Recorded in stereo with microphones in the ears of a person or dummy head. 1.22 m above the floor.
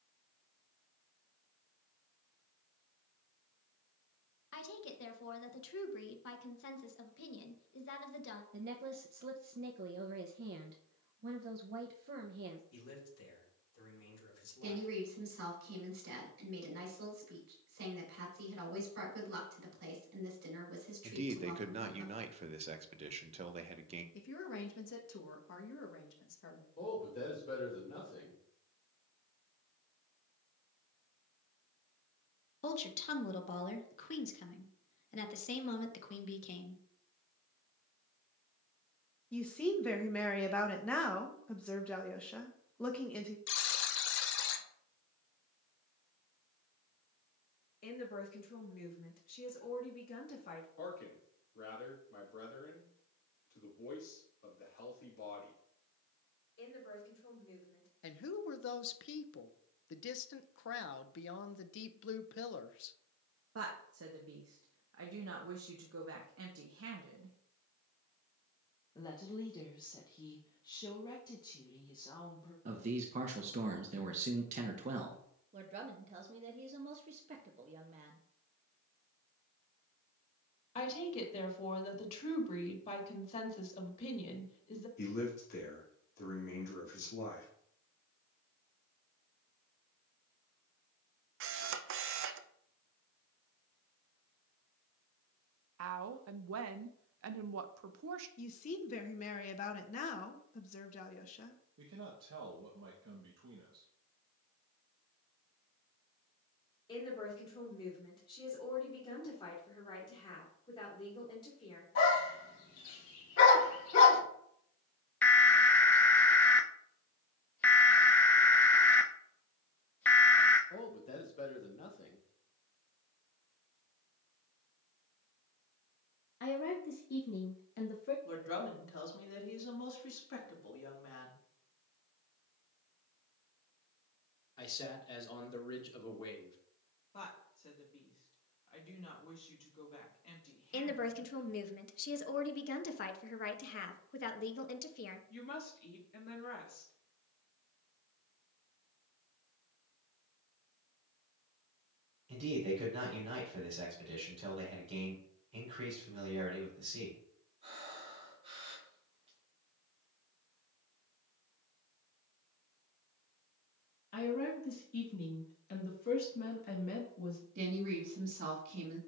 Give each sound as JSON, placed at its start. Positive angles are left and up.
{"t": 4.5, "sound": "a woman speaking", "side_deg": 65, "distance_m": 1.1}
{"t": 8.5, "sound": "a woman speaking", "side_deg": -55, "distance_m": 0.7}
{"t": 12.7, "sound": "a man speaking", "side_deg": 80, "distance_m": 3.0}
{"t": 14.6, "sound": "a woman speaking", "side_deg": -85, "distance_m": 3.5}
{"t": 21.0, "sound": "a man speaking", "side_deg": -30, "distance_m": 0.5}
{"t": 24.1, "sound": "a woman speaking", "side_deg": 70, "distance_m": 1.3}
{"t": 26.8, "sound": "a man speaking", "side_deg": 35, "distance_m": 2.5}
{"t": 32.6, "sound": "a woman speaking", "side_deg": 40, "distance_m": 1.0}
{"t": 39.3, "sound": "a woman speaking", "side_deg": 5, "distance_m": 0.9}
{"t": 43.5, "sound": "a buzzer", "side_deg": 60, "distance_m": 1.0}
{"t": 47.8, "sound": "a woman speaking", "side_deg": 45, "distance_m": 1.5}
{"t": 50.8, "sound": "a man speaking", "side_deg": 65, "distance_m": 2.5}
{"t": 56.6, "sound": "a woman speaking", "side_deg": 65, "distance_m": 4.0}
{"t": 58.0, "sound": "a woman speaking", "side_deg": 65, "distance_m": 0.6}
{"t": 63.5, "sound": "a woman speaking", "side_deg": -70, "distance_m": 0.9}
{"t": 69.0, "sound": "a woman speaking", "side_deg": 20, "distance_m": 0.9}
{"t": 72.7, "sound": "a man speaking", "side_deg": -40, "distance_m": 0.7}
{"t": 75.5, "sound": "a woman speaking", "side_deg": -35, "distance_m": 0.7}
{"t": 80.8, "sound": "a woman speaking", "side_deg": 40, "distance_m": 1.8}
{"t": 85.0, "sound": "a man speaking", "side_deg": 60, "distance_m": 2.5}
{"t": 91.4, "sound": "a camera shutter", "side_deg": -65, "distance_m": 0.5}
{"t": 95.8, "sound": "a woman speaking", "side_deg": -80, "distance_m": 0.5}
{"t": 98.4, "sound": "a woman speaking", "side_deg": 45, "distance_m": 0.7}
{"t": 101.8, "sound": "a man speaking", "side_deg": -70, "distance_m": 1.2}
{"t": 106.9, "sound": "a woman speaking", "side_deg": 25, "distance_m": 3.0}
{"t": 112.0, "sound": "a dog barking", "side_deg": 75, "distance_m": 3.0}
{"t": 115.2, "sound": "an alarm", "side_deg": 10, "distance_m": 0.6}
{"t": 120.7, "sound": "a man speaking", "side_deg": 40, "distance_m": 0.9}
{"t": 126.4, "sound": "a woman speaking", "side_deg": 55, "distance_m": 0.8}
{"t": 128.2, "sound": "a woman speaking", "side_deg": 70, "distance_m": 1.9}
{"t": 134.6, "sound": "a man speaking", "side_deg": 25, "distance_m": 1.2}
{"t": 137.1, "sound": "a woman speaking", "side_deg": 35, "distance_m": 2.0}
{"t": 140.7, "sound": "a woman speaking", "side_deg": 45, "distance_m": 0.7}
{"t": 145.3, "sound": "a woman speaking", "side_deg": 50, "distance_m": 1.5}
{"t": 152.3, "sound": "a man speaking", "side_deg": -35, "distance_m": 4.0}
{"t": 157.6, "sound": "breathing", "side_deg": -30, "distance_m": 3.5}
{"t": 164.1, "sound": "a woman speaking", "side_deg": 50, "distance_m": 1.6}
{"t": 167.6, "sound": "a woman speaking", "side_deg": -60, "distance_m": 2.0}